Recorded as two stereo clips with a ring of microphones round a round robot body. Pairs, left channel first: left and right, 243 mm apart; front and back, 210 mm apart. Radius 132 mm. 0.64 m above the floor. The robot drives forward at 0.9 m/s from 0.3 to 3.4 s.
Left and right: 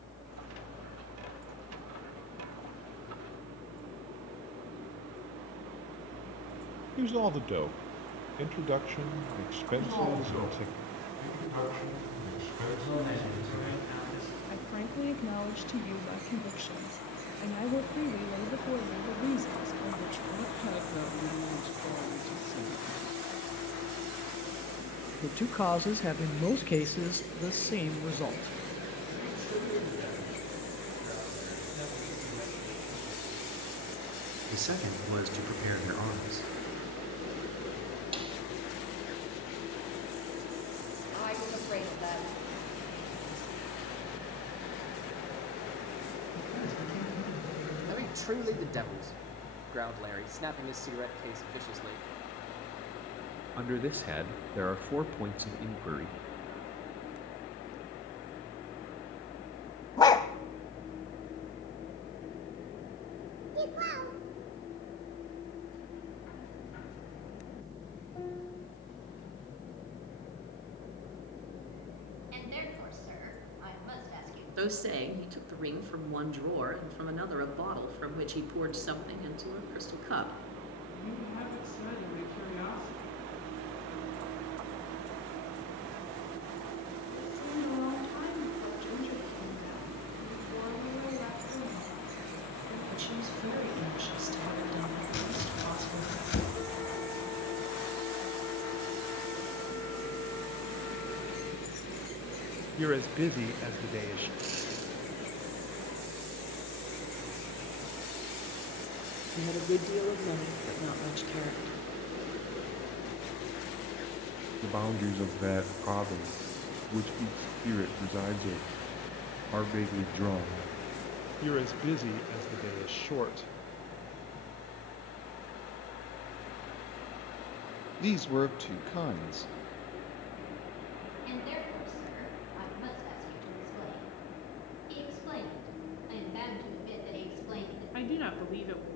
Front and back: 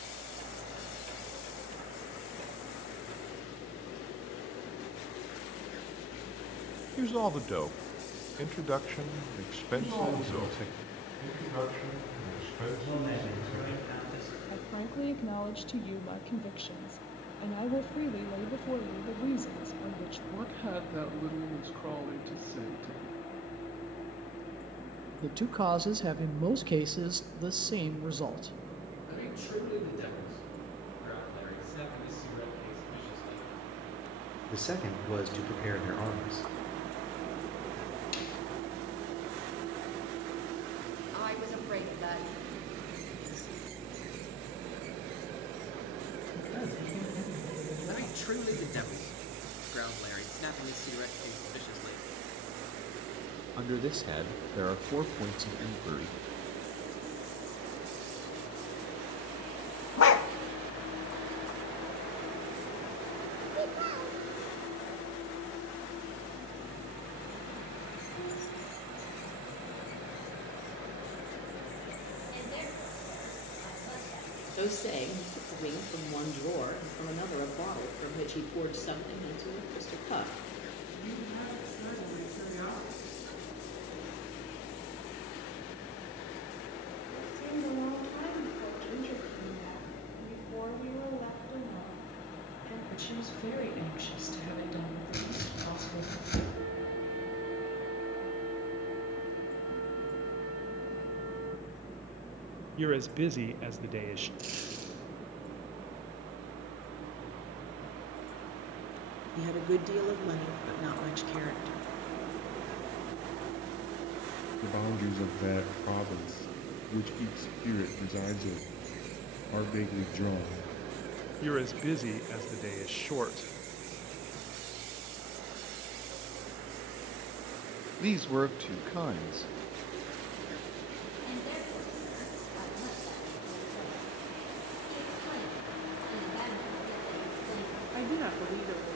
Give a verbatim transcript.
Here's all the dope. Introduction, expenses, and tech. Introduction, expenses, and I frankly acknowledge to you my convictions, and I will freely lay before you the reasons on which. What have that little old skull to say to this? The two causes have in most cases the same result. I mean, surely the definition perhaps there is definitely some reservation. The second was to prepare their arms. I was afraid of that. I mean, truly the devil, growled Larry, snapping his cigarette case viciously. Under this head, there are four points of inquiry. So saying, he took the ring from one drawer and from another a bottle from which he poured something into a crystal cup. You have excited my curiosity. It seemed a long time before Ginger came back, and before we were left alone. And but she was very anxious to have it done with the least possible delay. You're as busy as the day is short. He had a good deal of money, but not much character. The boundaries of that province, which each spirit resides in, are vaguely drawn. You're as busy as the day is short. These were of two kinds. And therefore, sir, I must ask you to explain. Explain. I am bound to admit that he explained it. I do not believe it will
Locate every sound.
7.0 s a man speaking: 85° right, 0.5 m
9.7 s a man speaking: 95° right, 4.5 m
12.8 s a man speaking: 45° left, 6 m
14.5 s a woman speaking: 50° left, 1.1 m
20.3 s a woman speaking: 100° left, 1.5 m
25.2 s a man speaking: 160° left, 0.8 m
29.1 s a man speaking: 35° right, 10 m
34.5 s a man speaking: 85° right, 1.5 m
38.1 s a snare drum: 25° right, 1.4 m
41.1 s a woman speaking: 150° left, 3.5 m
46.4 s a man speaking: 80° left, 5 m
47.9 s a man speaking: 15° right, 1.3 m
53.6 s a man speaking: 160° right, 0.8 m
60.0 s a dog barking: 15° left, 0.8 m
63.5 s a child speaking: 125° right, 0.6 m
68.2 s a piano: 15° left, 2 m
72.3 s a woman speaking: 75° right, 4.5 m
74.6 s a woman speaking: 60° right, 1.6 m
80.9 s a woman speaking: 30° left, 8.5 m
87.1 s a woman speaking: 55° left, 4 m
92.9 s a woman speaking: 55° right, 2.5 m
95.1 s chopping: 45° left, 3 m
96.5 s a flute: 170° left, 3 m
102.8 s a man speaking: 165° right, 0.6 m
104.4 s a dropped coin: 120° right, 4 m
109.3 s a woman speaking: 155° left, 1.6 m
114.6 s a man speaking: 10° right, 0.9 m
121.4 s a man speaking: 85° left, 0.5 m
128.0 s a man speaking: 105° left, 0.5 m
131.2 s a woman speaking: 65° left, 4.5 m
137.9 s a woman speaking: 105° left, 1.4 m